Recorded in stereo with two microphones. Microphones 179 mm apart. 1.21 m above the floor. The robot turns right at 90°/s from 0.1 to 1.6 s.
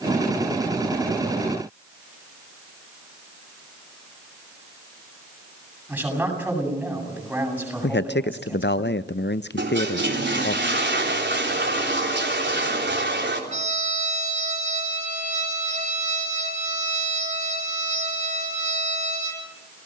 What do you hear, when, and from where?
5.9 s a man speaking: 10° right (ahead or behind), 7.5 m
7.8 s a man speaking: 75° left (ahead or behind), 0.6 m
9.6 s a toilet flushing: 85° right, 3.5 m
13.5 s a trumpet: 40° right (ahead or behind), 5 m